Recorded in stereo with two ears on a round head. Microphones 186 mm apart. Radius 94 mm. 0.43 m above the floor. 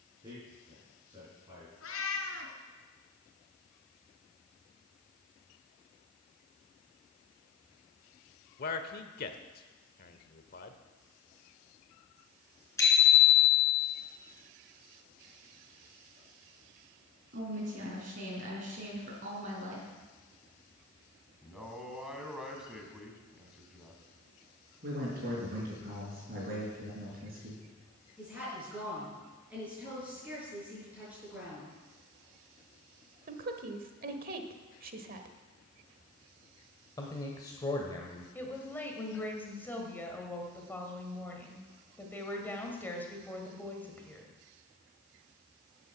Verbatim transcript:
Six, seven, five. Where can you get it? Harrington replied. Oh, Mitty, I'm ashamed. I'm ashamed for all my life. No, I arrived safely, answered Jack. We went toward the Winter Palace by way of the electricity. His hat was gone, and his toes scarcely seemed to touch the ground. Some cookies and a cake, she said. Something extraordinary. It was late when Grace and Sylvia awoke the following morning, but they were downstairs before the boys appeared.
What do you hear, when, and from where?
0.2 s a man speaking: 20° right (ahead or behind), 5 m
1.8 s a cat meowing: 80° left, 3 m
8.6 s a man speaking: 45° left (ahead or behind), 1.1 m
12.8 s a bicycle bell: 15° left (ahead or behind), 3.5 m
17.3 s a woman speaking: 40° right (ahead or behind), 4.5 m
21.4 s a man speaking: 5° right (ahead or behind), 3 m
24.8 s a man speaking: 45° right (ahead or behind), 5.5 m
28.2 s a woman speaking: 5° right (ahead or behind), 7 m
33.3 s a woman speaking: 45° right (ahead or behind), 1.4 m
37.0 s a man speaking: 20° left (ahead or behind), 1.6 m
38.4 s a woman speaking: 10° left (ahead or behind), 2.5 m